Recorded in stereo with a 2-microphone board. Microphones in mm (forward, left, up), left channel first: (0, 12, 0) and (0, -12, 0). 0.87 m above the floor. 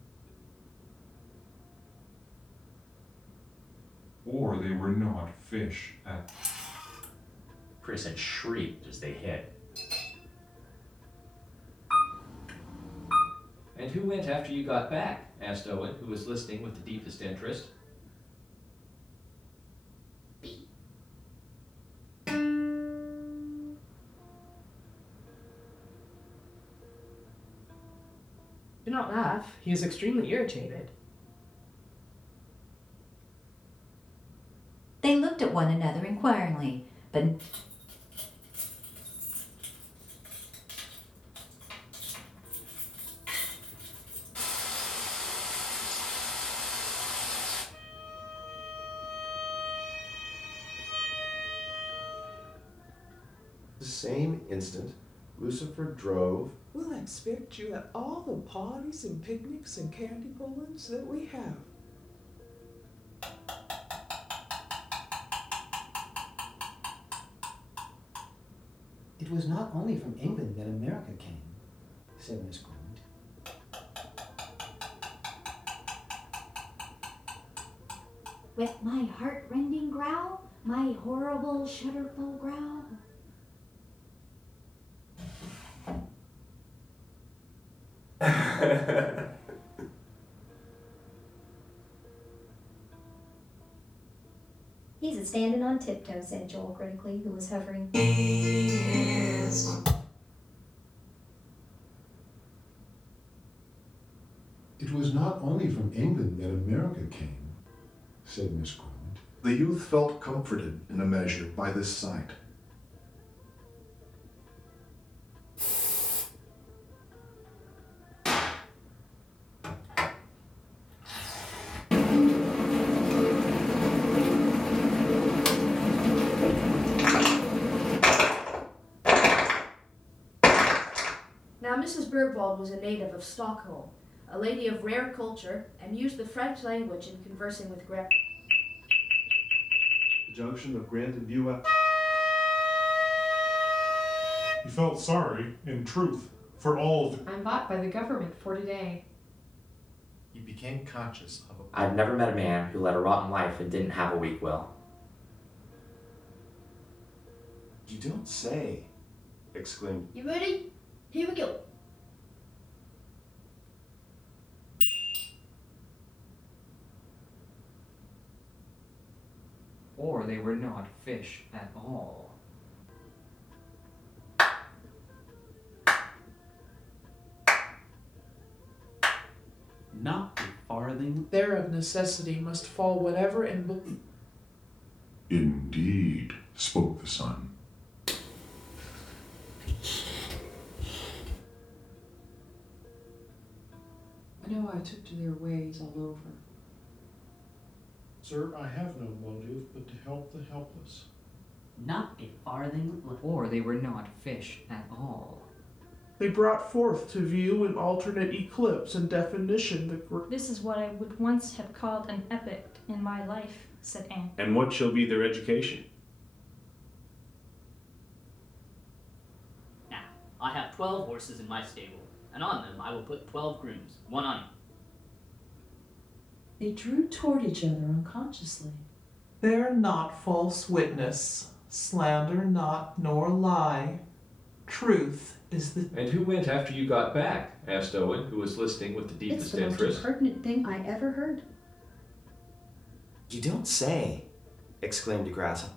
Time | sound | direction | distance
4.2 | a man speaking | 30° left (ahead or behind) | 1.3 m
6.3 | a camera shutter | 35° right (ahead or behind) | 0.8 m
7.8 | a man speaking | 55° left (ahead or behind) | 1.7 m
9.8 | a bell | 70° left (ahead or behind) | 1.7 m
11.9 | a camera shutter | 45° left (ahead or behind) | 1.6 m
13.8 | a man speaking | 10° right (ahead or behind) | 1.0 m
20.4 | whispering | 35° left (ahead or behind) | 0.8 m
22.3 | a guitar | 30° right (ahead or behind) | 0.9 m
28.9 | a woman speaking | 40° left (ahead or behind) | 0.5 m
35.0 | a woman speaking | 30° left (ahead or behind) | 0.7 m
37.4 | keys jangling | 75° left (ahead or behind) | 1.1 m
44.4 | frying | 80° left | 1.3 m
47.7 | a violin | 45° left (ahead or behind) | 1.1 m
53.8 | a man speaking | 20° right (ahead or behind) | 0.6 m
56.7 | a woman speaking | 15° right (ahead or behind) | 0.6 m
63.2 | cutlery clinking | 85° left | 1.2 m
69.2 | a man speaking | 30° right (ahead or behind) | 0.7 m
73.5 | cutlery clinking | 55° left (ahead or behind) | 1.3 m
78.6 | a woman speaking | 35° left (ahead or behind) | 1.8 m
85.2 | a drawer | 50° left (ahead or behind) | 1.6 m
88.2 | laughter | 5° left (ahead or behind) | 1.0 m
95.0 | a woman speaking | 40° left (ahead or behind) | 1.8 m
97.9 | a guitar | 30° left (ahead or behind) | 1.5 m
99.8 | a thud | 25° left (ahead or behind) | 1.5 m
104.8 | a man speaking | 80° left | 1.8 m
109.4 | a man speaking | 40° left (ahead or behind) | 1.1 m
115.6 | a hiss | 50° left (ahead or behind) | 1.2 m
118.2 | a gunshot | 30° left (ahead or behind) | 0.8 m
119.6 | a sliding door | 30° left (ahead or behind) | 0.9 m
121.9 | dishes clattering | 25° left (ahead or behind) | 0.6 m
127.0 | a crack | 65° left (ahead or behind) | 1.1 m
131.6 | a woman speaking | 30° left (ahead or behind) | 1.0 m
138.1 | an alarm | 70° left (ahead or behind) | 0.6 m
140.3 | a man speaking | 35° left (ahead or behind) | 1.9 m
141.6 | a flute | 40° left (ahead or behind) | 1.2 m
144.6 | a man speaking | 10° right (ahead or behind) | 0.9 m
147.3 | a woman speaking | 30° right (ahead or behind) | 0.9 m
150.3 | a man speaking | 25° left (ahead or behind) | 0.7 m
151.7 | a man speaking | centre (ahead or behind) | 0.6 m
157.9 | a man speaking | 50° left (ahead or behind) | 1.1 m
160.1 | a child speaking | 55° left (ahead or behind) | 1.2 m
164.8 | a chime | 45° left (ahead or behind) | 1.4 m
170.0 | a man speaking | 70° left (ahead or behind) | 1.0 m
174.4 | a clap | 50° left (ahead or behind) | 1.6 m
179.9 | a man speaking | 10° right (ahead or behind) | 0.6 m
181.3 | a woman speaking | centre (ahead or behind) | 0.7 m
183.8 | a whoosh | 30° left (ahead or behind) | 1.5 m
185.3 | a man speaking | 20° left (ahead or behind) | 0.5 m
188.1 | writing | 10° left (ahead or behind) | 0.9 m
194.4 | a woman speaking | 75° left (ahead or behind) | 1.8 m
198.2 | a man speaking | 50° left (ahead or behind) | 1.5 m
201.8 | a man speaking | 30° left (ahead or behind) | 1.6 m
203.2 | a man speaking | 25° left (ahead or behind) | 0.5 m
206.2 | a woman speaking | 40° left (ahead or behind) | 0.7 m
210.3 | a woman speaking | 40° left (ahead or behind) | 0.5 m
214.4 | a man speaking | 25° left (ahead or behind) | 0.6 m
219.9 | a man speaking | 35° left (ahead or behind) | 0.7 m
226.6 | a woman speaking | 45° left (ahead or behind) | 1.4 m
229.4 | a woman speaking | 40° left (ahead or behind) | 0.8 m
235.9 | a man speaking | 30° right (ahead or behind) | 0.6 m
239.3 | a woman speaking | 35° right (ahead or behind) | 0.8 m
243.3 | a man speaking | 5° left (ahead or behind) | 0.6 m